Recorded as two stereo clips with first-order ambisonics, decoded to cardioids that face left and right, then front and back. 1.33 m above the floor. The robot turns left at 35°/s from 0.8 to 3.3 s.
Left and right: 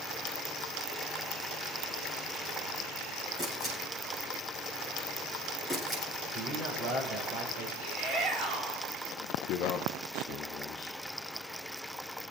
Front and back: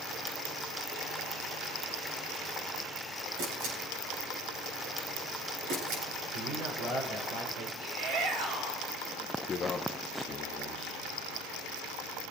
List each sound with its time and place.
3.4 s a camera shutter: 165° right, 7.5 m
6.3 s a man speaking: 160° right, 5 m
7.8 s a shout: 150° right, 3.5 m
9.5 s a man speaking: 70° left, 0.7 m